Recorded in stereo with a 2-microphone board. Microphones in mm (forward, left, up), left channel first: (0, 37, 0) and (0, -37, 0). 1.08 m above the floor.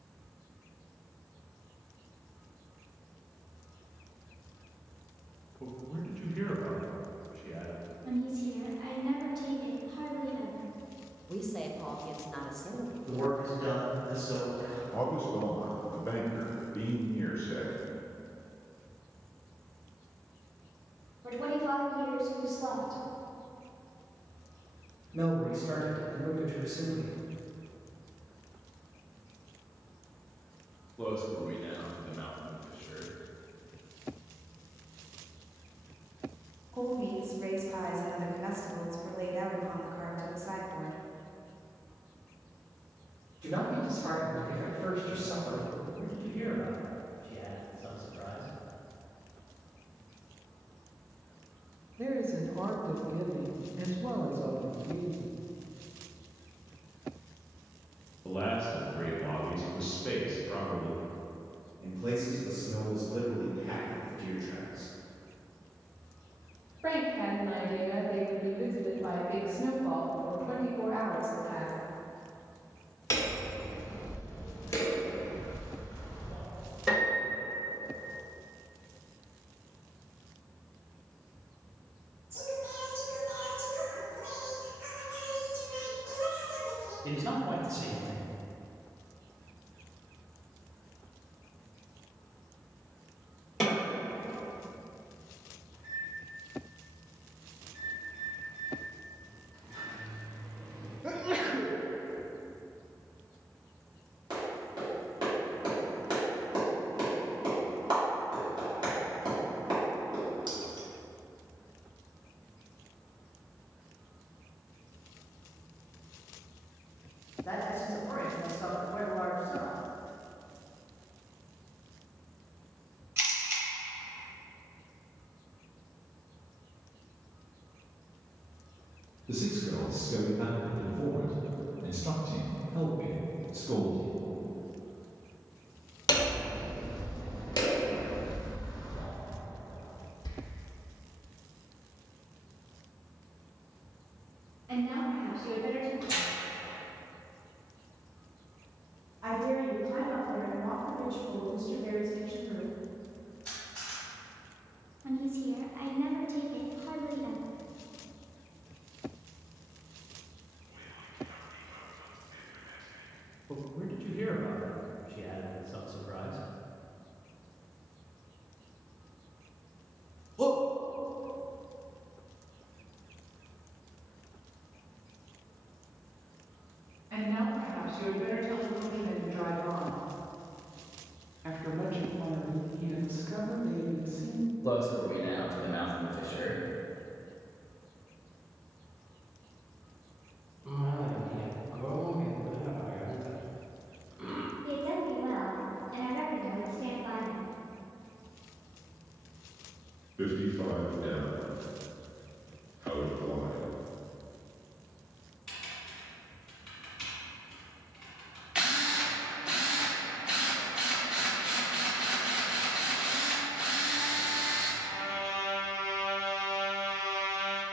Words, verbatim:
But where did you hear about him? She added. When he's here, I never take it, hardly ever. The work is done. It's over. August Omar, a banker, being here, said, For twenty-five years, we've slept. Mel restarted, and looked at her simply. Close were we now to the mouth of the Shuri? Cold meats, raised pies, and other comestibles were laid out upon the carved oak sideboard. Do not be disheartened if at first your supper. Where did you hear about it? She added in some surprise. There is an art of giving as well as of receiving. The last of the great lobbies was spaced properly. In places, the snow was literally packed with deer tracks. Frank had an idea they would be visited by a big snowfall before twenty-four hours had passed. It is not quite the same thing. That essence of orange makes up quite a large sum. The six girls scurried backward and forward, instructing, helping, scolding. And now perhaps you had better tell us. I dare you climb up there and walk the ridgepole of Mister Barry's picture room. When he's here, I never take it, hardly ever. But where did you hear about it? She added with some surprise. Look! And now perhaps you had better tell the coachman to drive on. After much inquiry, he had discovered they had been seen. Close were we now to the mouth of the fissure? He had done me well, and I reckoned I would stand by him. Fifty-five down. Out wide.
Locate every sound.
5.6 s a man speaking: 5° left (ahead or behind), 0.8 m
8.0 s a woman speaking: 65° right (ahead or behind), 1.3 m
11.3 s a woman speaking: 5° left (ahead or behind), 0.5 m
13.1 s a man speaking: 40° right (ahead or behind), 1.4 m
14.9 s a man speaking: 25° left (ahead or behind), 0.6 m
21.2 s a woman speaking: 55° right (ahead or behind), 1.3 m
25.1 s a man speaking: 50° right (ahead or behind), 1.5 m
31.0 s a man speaking: 10° left (ahead or behind), 0.8 m
36.7 s a woman speaking: 35° right (ahead or behind), 0.8 m
43.4 s a man speaking: 80° right, 1.6 m
45.7 s a man speaking: 25° left (ahead or behind), 1.3 m
52.0 s a man speaking: 30° right (ahead or behind), 0.6 m
58.2 s a man speaking: 15° left (ahead or behind), 0.7 m
61.8 s a man speaking: 55° right (ahead or behind), 1.5 m
66.8 s a woman speaking: 35° right (ahead or behind), 1.8 m
73.1 s hammering: 40° left (ahead or behind), 1.0 m
76.9 s a piano: 5° right (ahead or behind), 2.0 m
82.3 s singing: 30° right (ahead or behind), 1.4 m
87.0 s a man speaking: 45° right (ahead or behind), 1.1 m
93.6 s a snare drum: centre (ahead or behind), 1.5 m
95.7 s a microwave: 70° right (ahead or behind), 1.5 m
101.0 s a sneeze: 15° right (ahead or behind), 0.5 m
104.3 s a clap: 80° right, 1.9 m
110.5 s keys jangling: 80° right, 0.9 m
117.5 s a man speaking: 30° left (ahead or behind), 0.8 m
123.2 s a camera shutter: 35° right (ahead or behind), 0.9 m
129.3 s a man speaking: 35° right (ahead or behind), 0.8 m
136.1 s hammering: 70° left (ahead or behind), 0.7 m
140.2 s a door slam: 70° left (ahead or behind), 0.8 m
144.7 s a woman speaking: 65° right (ahead or behind), 1.3 m
146.0 s tearing paper: 75° right (ahead or behind), 1.8 m
149.2 s a woman speaking: 75° right (ahead or behind), 1.2 m
153.4 s a camera shutter: 15° left (ahead or behind), 1.7 m
155.0 s a woman speaking: 30° right (ahead or behind), 0.6 m
160.7 s whispering: 65° right (ahead or behind), 0.6 m
163.5 s a man speaking: 5° left (ahead or behind), 0.5 m
170.4 s a shout: 5° left (ahead or behind), 0.9 m
177.1 s a woman speaking: 75° right (ahead or behind), 1.6 m
181.4 s a woman speaking: 25° right (ahead or behind), 0.7 m
184.6 s a man speaking: 45° left (ahead or behind), 0.8 m
190.7 s a cough: 15° right (ahead or behind), 1.0 m
194.6 s a woman speaking: 70° right (ahead or behind), 0.6 m
200.2 s a man speaking: 35° right (ahead or behind), 1.2 m
205.5 s typing on a keyboard: 5° left (ahead or behind), 1.9 m
208.6 s a drill: 15° right (ahead or behind), 0.8 m
214.8 s a trumpet: 50° right (ahead or behind), 0.6 m